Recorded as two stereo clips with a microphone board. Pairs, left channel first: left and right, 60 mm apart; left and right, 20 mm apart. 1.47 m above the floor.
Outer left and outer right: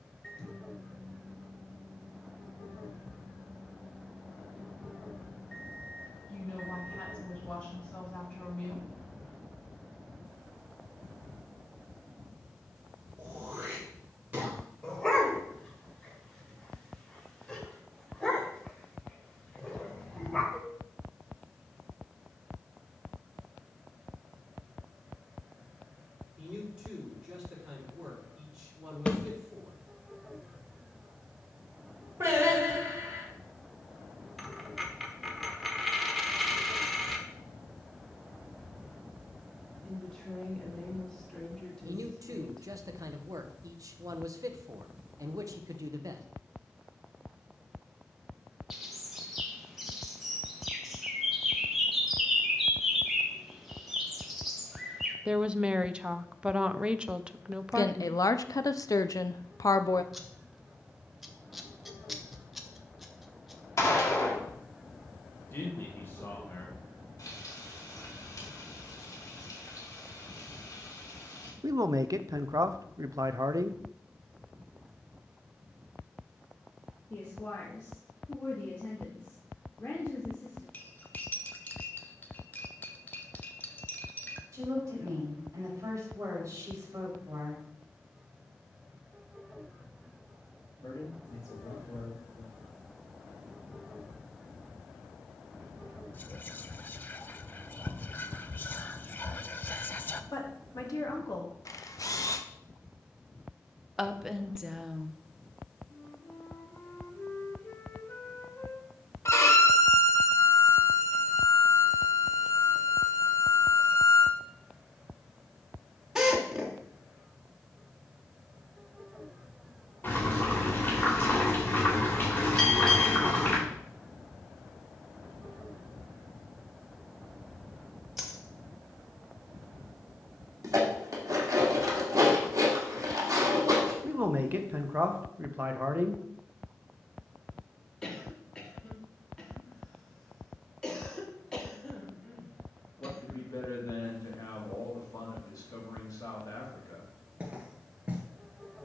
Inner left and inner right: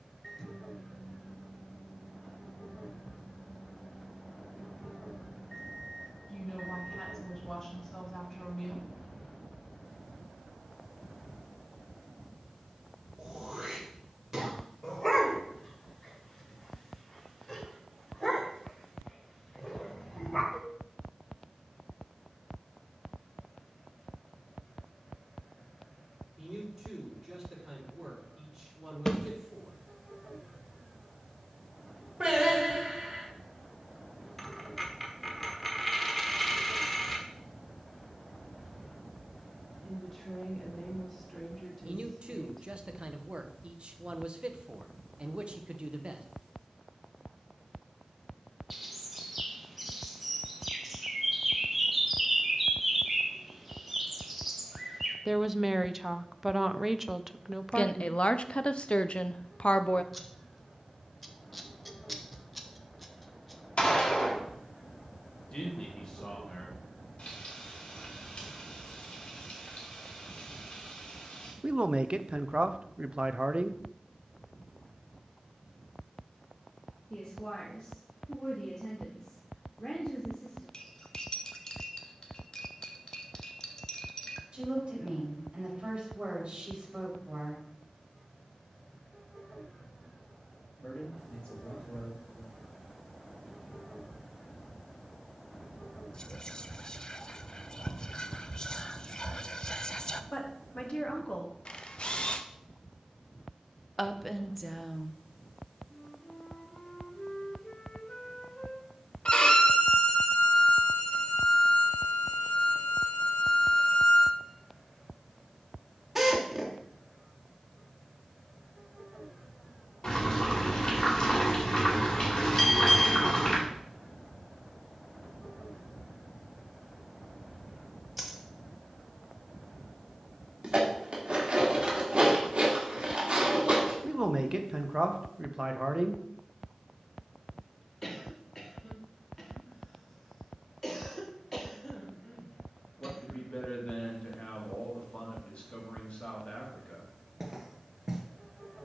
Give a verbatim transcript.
Do you know why cats always wash themselves after a meal? He knew, too, just the kind of work each one was fit for. In betraying a nameless stranger to He knew, too, fate. just the kind of work each one was fit for, and which he could do the best. There was merry talk, but Aunt Rachel took no part. Get a large cut of sturgeon, parboiled. Didn't think he saw her. We will make it, Pencroft, replied Harding. The esquires, who were the attendants, ran to his assistance. She looked at me, and the first words she spoke were, "Burden makes a rough road rougher." But, my dear uncle... Up and down. Make it, Pencroft, replied Harding. What could be better than to have all the fun of discovering South Africa?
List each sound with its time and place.
0.2 s a microwave: 10° left (ahead or behind), 4 m
6.3 s a woman speaking: 25° left (ahead or behind), 5.5 m
13.2 s throat clearing: 30° right (ahead or behind), 3.5 m
14.8 s a dog barking: 15° left (ahead or behind), 2 m
20.5 s a cowbell: 55° left (ahead or behind), 2.5 m
26.4 s a man speaking: 15° right (ahead or behind), 5 m
29.1 s a thud: 20° left (ahead or behind), 0.8 m
32.2 s singing: 50° right (ahead or behind), 5 m
34.4 s a dropped coin: centre (ahead or behind), 1.1 m
39.9 s a woman speaking: 10° left (ahead or behind), 2.5 m
41.9 s a man speaking: 70° right (ahead or behind), 0.9 m
48.7 s a bird: 5° right (ahead or behind), 1.4 m
55.2 s a woman speaking: 15° right (ahead or behind), 0.5 m
57.7 s a woman speaking: 70° left (ahead or behind), 0.5 m
60.1 s scissors: centre (ahead or behind), 0.9 m
63.8 s a gunshot: 55° left (ahead or behind), 1.8 m
65.5 s a man speaking: 40° left (ahead or behind), 1.9 m
67.2 s frying: 75° left (ahead or behind), 3 m
71.6 s a man speaking: 70° right (ahead or behind), 0.5 m
77.1 s a woman speaking: 40° left (ahead or behind), 1.9 m
80.7 s cutlery clinking: 30° left (ahead or behind), 1.1 m
84.5 s a woman speaking: 55° right (ahead or behind), 3.5 m
90.8 s a man speaking: 80° left, 2.5 m
96.1 s whispering: 35° left (ahead or behind), 0.6 m
100.3 s a woman speaking: 70° left (ahead or behind), 1.9 m
101.7 s a camera shutter: 65° left (ahead or behind), 0.7 m
104.0 s a woman speaking: 5° right (ahead or behind), 0.8 m
105.9 s a flute: 40° left (ahead or behind), 1.3 m
109.2 s a violin: 55° left (ahead or behind), 1.1 m
116.2 s a drill: 10° right (ahead or behind), 1.7 m
120.0 s boiling: 35° left (ahead or behind), 2.5 m
122.6 s a bell: 10° left (ahead or behind), 1.7 m
128.2 s a dropped coin: 5° right (ahead or behind), 1.5 m
130.6 s dishes clattering: 65° right (ahead or behind), 2 m
134.0 s a man speaking: 35° right (ahead or behind), 1.0 m
138.0 s a cough: 15° left (ahead or behind), 2.5 m
143.0 s a man speaking: 80° left, 2.5 m
147.4 s footsteps: 20° right (ahead or behind), 1.5 m